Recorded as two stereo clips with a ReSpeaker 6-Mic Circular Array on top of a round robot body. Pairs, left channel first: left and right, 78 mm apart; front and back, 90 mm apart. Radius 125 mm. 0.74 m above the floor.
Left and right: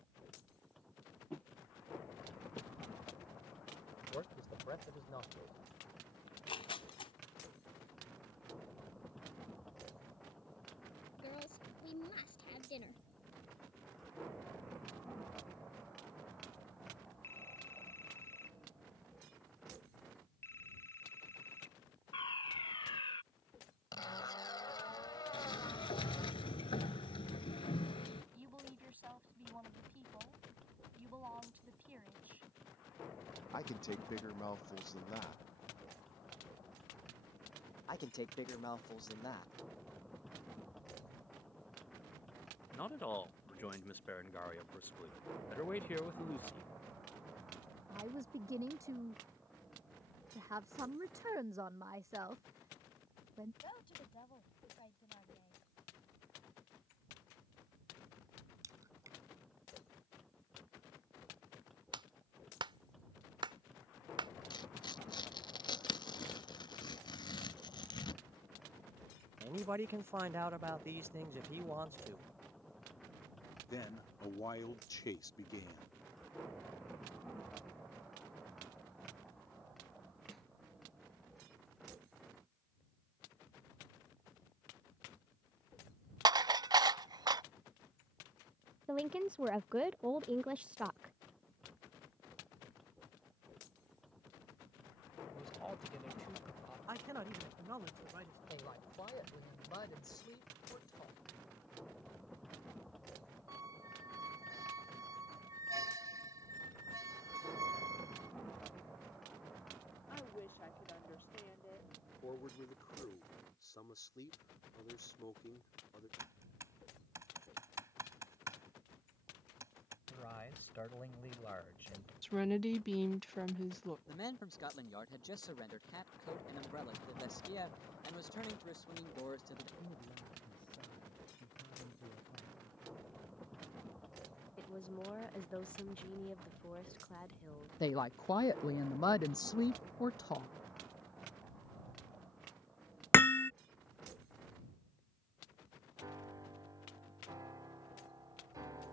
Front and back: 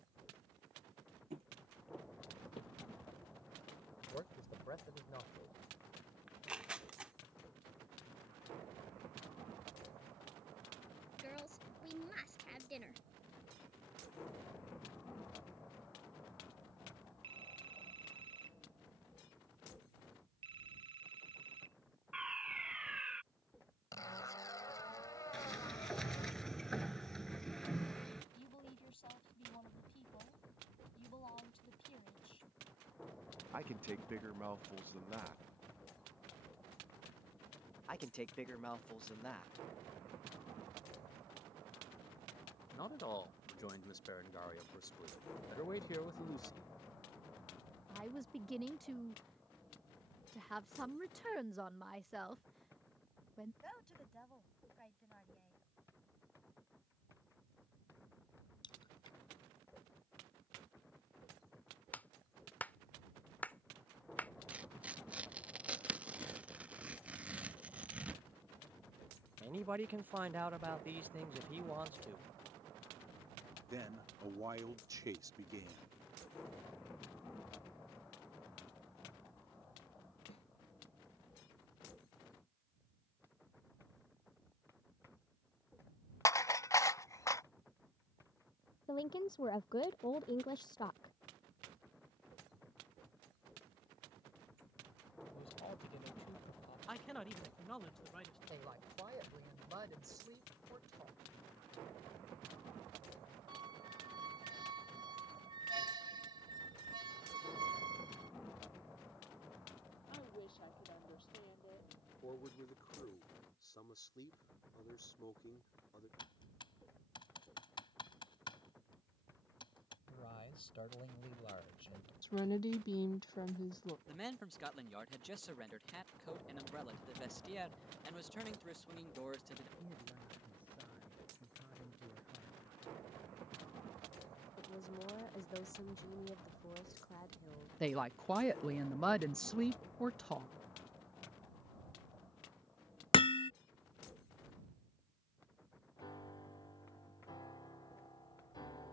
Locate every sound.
1.3 s footsteps: 165° left; by 3.9 s 15° left
4.1 s a man speaking: 50° left
6.3 s tearing paper: 100° left
11.2 s a woman speaking: 90° left
17.2 s a phone ringing: 150° left
22.1 s a fire alarm: 100° left
23.9 s a zipper: 55° left
25.3 s a sliding door: 85° left
28.3 s a woman speaking: 20° right
33.5 s a man speaking: 110° left
37.9 s a man speaking: 75° left
42.7 s a man speaking: 30° left
47.9 s a woman speaking: 90° right
53.6 s a woman speaking: 80° left
58.6 s a crack: 40° right
61.9 s a clap: 75° right
64.5 s tearing paper: 105° left
69.4 s a man speaking: 125° right
73.7 s a man speaking: 130° left
80.3 s a snare drum: straight ahead
86.2 s dishes clattering: 60° right
88.9 s a woman speaking: 20° right
95.3 s a man speaking: straight ahead
96.9 s a man speaking: 85° right
98.5 s a woman speaking: 125° left
103.5 s a squeak: 140° right
110.1 s a woman speaking: 30° left
112.2 s a man speaking: 45° left
116.2 s typing on a keyboard: 40° right
120.1 s a man speaking: 25° left
122.2 s a woman speaking: straight ahead
124.1 s a man speaking: 85° left
129.8 s a man speaking: 105° left
134.6 s a woman speaking: 20° left
137.8 s a woman speaking: 80° left
143.1 s hammering: 25° left
146.0 s a piano: 45° right